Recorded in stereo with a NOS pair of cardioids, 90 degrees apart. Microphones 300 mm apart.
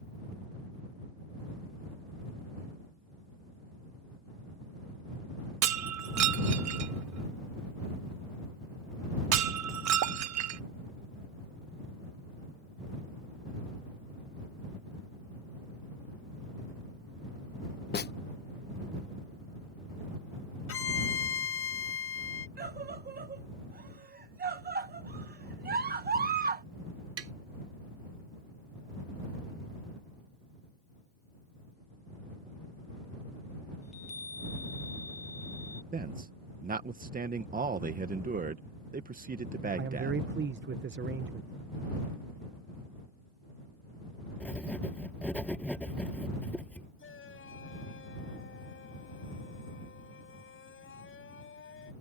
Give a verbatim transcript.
Thence, notwithstanding all they had endured, they proceeded to Baghdad. I am very pleased with this arrangement.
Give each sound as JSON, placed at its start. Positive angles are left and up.
{"t": 5.6, "sound": "breaking glass", "azimuth_deg": -65}
{"t": 10.0, "sound": "a pop", "azimuth_deg": -60}
{"t": 17.9, "sound": "a snare drum", "azimuth_deg": 35}
{"t": 20.7, "sound": "a violin", "azimuth_deg": 45}
{"t": 22.6, "sound": "a scream", "azimuth_deg": -30}
{"t": 27.2, "sound": "tapping", "azimuth_deg": -50}
{"t": 33.8, "sound": "a chime", "azimuth_deg": 25}
{"t": 35.9, "sound": "a man speaking", "azimuth_deg": -30}
{"t": 39.8, "sound": "a man speaking", "azimuth_deg": -40}
{"t": 44.4, "sound": "writing", "azimuth_deg": 5}
{"t": 47.0, "sound": "a shout", "azimuth_deg": 40}